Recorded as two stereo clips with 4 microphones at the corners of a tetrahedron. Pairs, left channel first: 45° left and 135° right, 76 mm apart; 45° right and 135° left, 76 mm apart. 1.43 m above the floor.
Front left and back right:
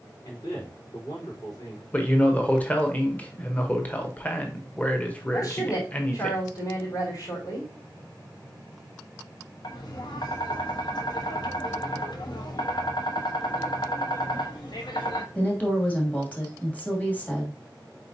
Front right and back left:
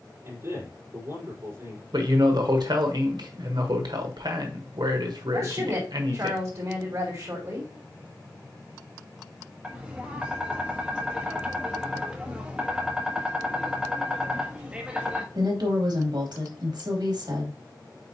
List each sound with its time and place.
0.2 s a man speaking: 80° left, 4.5 m
1.9 s a man speaking: 115° left, 1.2 m
5.3 s a woman speaking: 85° left, 4.5 m
9.6 s tapping: 60° left, 1.2 m
15.3 s a woman speaking: 115° left, 2.5 m